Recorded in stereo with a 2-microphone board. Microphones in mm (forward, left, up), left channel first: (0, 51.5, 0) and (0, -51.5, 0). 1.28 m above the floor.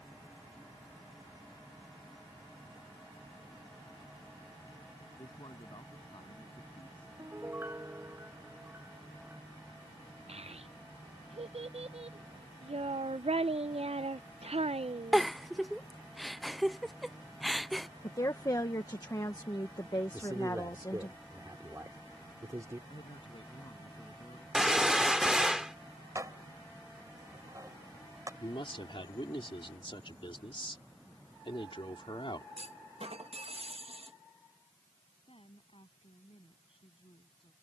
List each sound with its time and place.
5.2 s a man speaking: 50° left (ahead or behind)
7.2 s a piano: 20° right (ahead or behind)
10.3 s a child speaking: 85° right
15.1 s a giggle: centre (ahead or behind)
18.0 s a woman speaking: 40° left (ahead or behind)
20.1 s a man speaking: 35° right (ahead or behind)
22.9 s a man speaking: 45° left (ahead or behind)
24.5 s a gunshot: 10° right (ahead or behind)
26.1 s dishes clattering: 30° right (ahead or behind)
28.4 s a man speaking: 55° left (ahead or behind)
32.6 s a clunk: 75° right (ahead or behind)
35.3 s a woman speaking: 65° left (ahead or behind)